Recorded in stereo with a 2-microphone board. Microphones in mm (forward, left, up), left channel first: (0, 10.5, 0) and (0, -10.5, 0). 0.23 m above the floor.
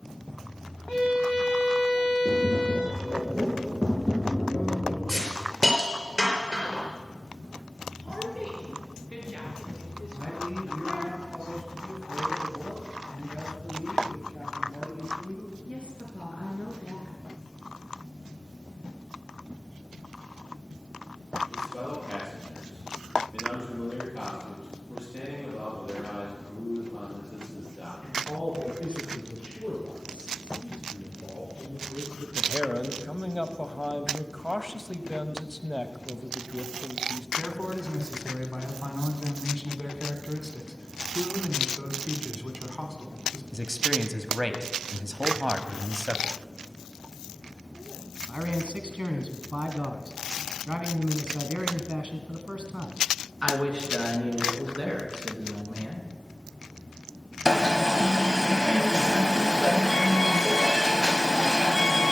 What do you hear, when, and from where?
0.9 s a violin: 85° left, 8 m
2.2 s tapping: 65° left (ahead or behind), 4 m
5.1 s a hiss: 30° left (ahead or behind), 4 m
8.0 s a woman speaking: 30° left (ahead or behind), 4 m
10.1 s a man speaking: 25° left (ahead or behind), 4 m
15.7 s a woman speaking: 60° left (ahead or behind), 4 m
21.5 s a man speaking: 55° left (ahead or behind), 5 m
28.0 s a man speaking: 65° left (ahead or behind), 5.5 m
32.4 s a man speaking: 20° right (ahead or behind), 0.9 m
37.4 s a man speaking: 15° left (ahead or behind), 2.5 m
43.5 s a man speaking: 15° right (ahead or behind), 1.1 m
48.3 s a man speaking: 50° right (ahead or behind), 1.8 m
53.4 s a man speaking: 50° left (ahead or behind), 3 m
57.5 s an alarm: 30° left (ahead or behind), 0.7 m